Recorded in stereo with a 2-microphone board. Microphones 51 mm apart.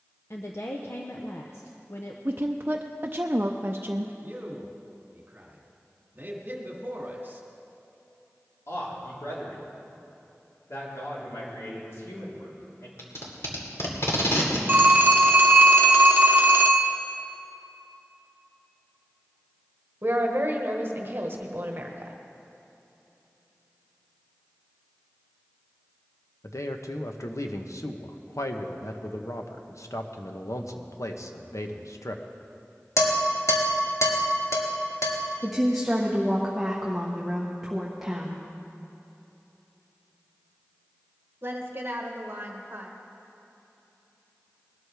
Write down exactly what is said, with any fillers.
And the day came at last when it We can put a general question. "You!" he cried. "They've been before us." "Ah, ye brethren, that God whom I created is human work, and we are a very nervous and careless people in America." A day or two after leaving Suwa, Kwairyō met with a robber who stopped him in a lonesome place and bade him strip. The two started to walk back along the road toward town. Let us get out of the line of fire.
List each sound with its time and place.
0.3 s a woman speaking: 55° left (ahead or behind), 0.8 m
2.2 s a woman speaking: 35° right (ahead or behind), 0.6 m
4.2 s a man speaking: 40° right (ahead or behind), 2 m
8.7 s a man speaking: 65° left (ahead or behind), 4 m
13.0 s tape being pulled: 55° left (ahead or behind), 2 m
14.7 s a phone ringing: 40° right (ahead or behind), 1.1 m
20.0 s a woman speaking: 45° right (ahead or behind), 1.4 m
26.4 s a man speaking: 80° left, 0.9 m
33.0 s dishes clattering: 70° left (ahead or behind), 2 m
35.4 s a woman speaking: 5° right (ahead or behind), 1.3 m
41.4 s a woman speaking: 45° right (ahead or behind), 1.3 m